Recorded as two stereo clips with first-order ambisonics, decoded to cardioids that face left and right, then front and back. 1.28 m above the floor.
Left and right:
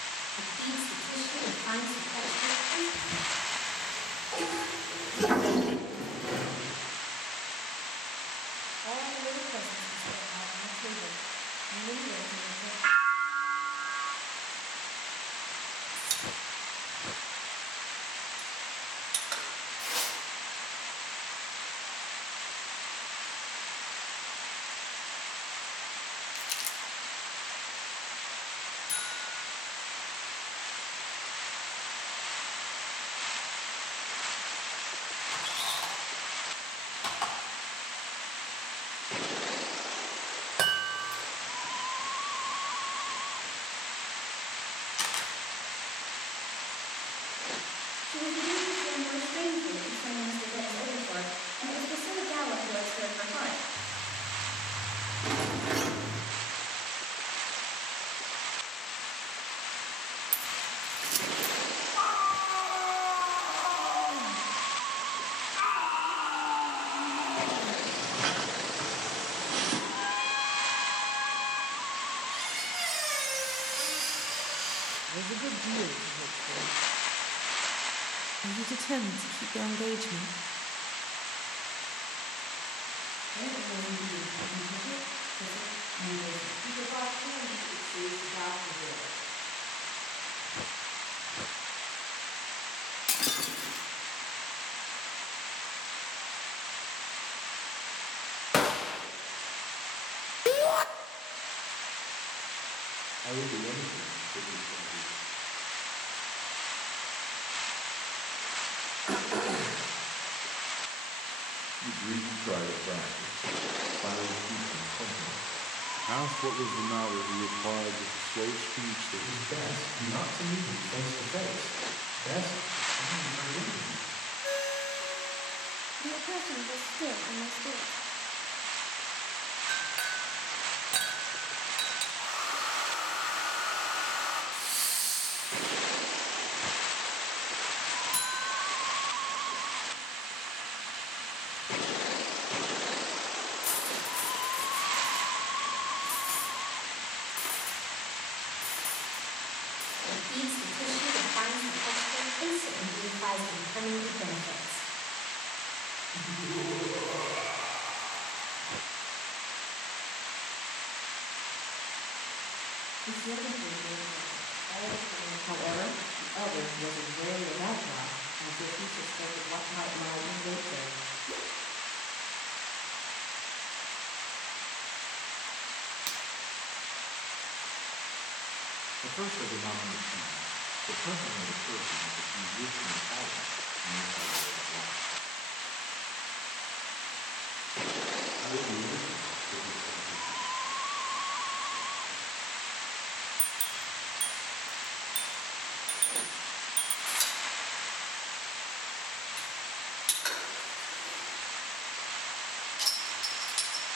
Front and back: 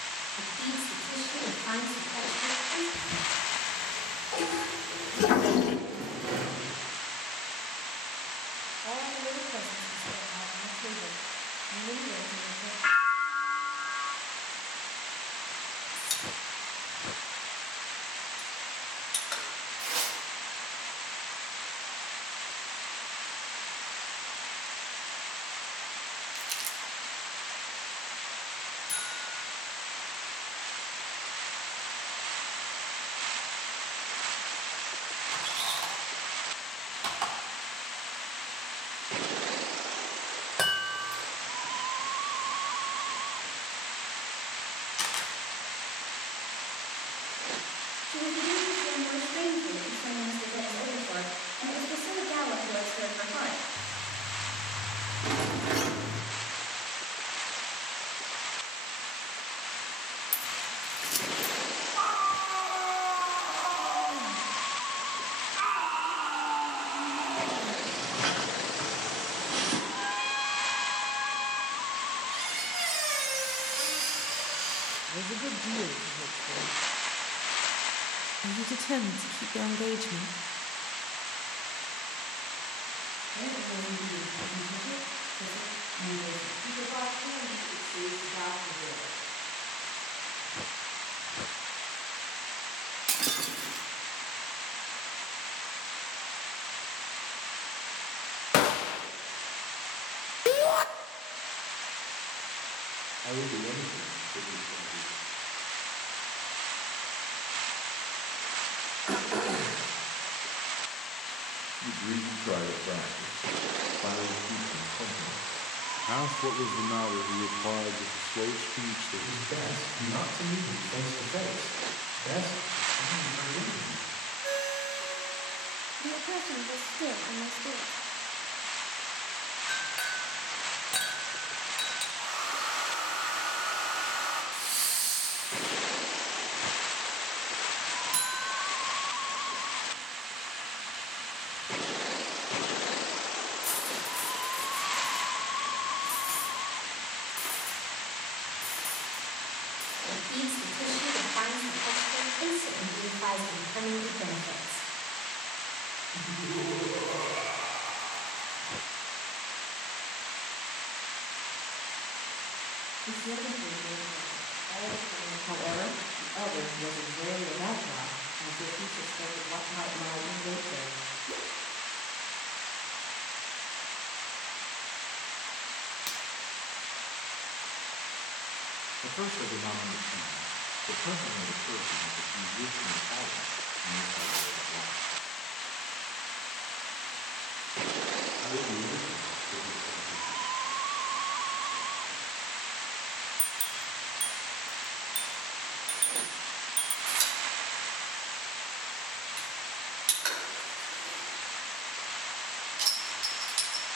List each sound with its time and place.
0.4 s a woman speaking: 80° left, 3 m; by 2.8 s 100° left, 6.5 m
2.9 s a toilet flushing: straight ahead, 1.2 m
5.9 s a rattle: 165° left, 4 m
8.8 s a woman speaking: 125° right, 1.2 m
12.8 s a bell: 70° right, 1.2 m
16.0 s a pop: 80° right, 1.7 m
19.8 s tearing paper: 155° left, 2.5 m
26.4 s crumpling: 120° left, 0.9 m
28.9 s a buzzer: 60° left, 1.4 m
35.3 s a squeak: 155° left, 2 m
40.6 s a chime: 100° right, 1.2 m
45.0 s a camera shutter: 55° left, 1.6 m
48.1 s a woman speaking: 165° right, 4.5 m
53.8 s a bird: 20° right, 0.5 m
55.2 s a rattle: 155° right, 1.4 m
60.3 s scissors: 75° right, 1.3 m
62.0 s a scream: 120° left, 1.3 m
67.8 s breathing: 125° right, 2.5 m
69.9 s a trumpet: 100° left, 1.1 m
72.3 s a squeak: 155° right, 3.5 m
75.1 s a woman speaking: 80° right, 0.6 m
78.4 s a woman speaking: 10° right, 0.5 m
83.3 s a woman speaking: 140° left, 5 m
86.6 s a woman speaking: 120° left, 3.5 m
93.1 s breaking glass: 135° left, 0.8 m
98.5 s a gunshot: 20° left, 0.5 m
100.5 s a shout: 35° left, 0.6 m
103.2 s a man speaking: 170° right, 4 m
109.1 s throat clearing: 145° right, 0.9 m
111.8 s a man speaking: 15° right, 1.1 m
116.1 s a man speaking: 40° right, 0.6 m
119.1 s a man speaking: 160° right, 3.5 m
124.4 s a ringtone: 155° left, 4.5 m
126.0 s a woman speaking: 165° right, 0.7 m
129.7 s a clink: 85° right, 1.2 m
132.2 s a hair dryer: 135° left, 3 m
134.5 s a hiss: 150° right, 1.4 m
138.1 s a buzzer: 165° left, 2 m
143.6 s cutlery clinking: 70° left, 1.3 m
150.1 s a woman speaking: 160° right, 4 m
156.1 s laughter: 160° right, 3 m
163.1 s a woman speaking: 65° left, 2.5 m
165.5 s a woman speaking: 80° left, 3.5 m
171.3 s a whoosh: 175° left, 3 m
176.1 s a finger snap: 90° right, 1.1 m
179.0 s a man speaking: 10° right, 1.2 m
184.2 s tearing paper: 160° left, 0.9 m
188.4 s a man speaking: 65° left, 1.9 m
193.4 s a bell: 125° right, 0.7 m
197.1 s a pop: 170° left, 3 m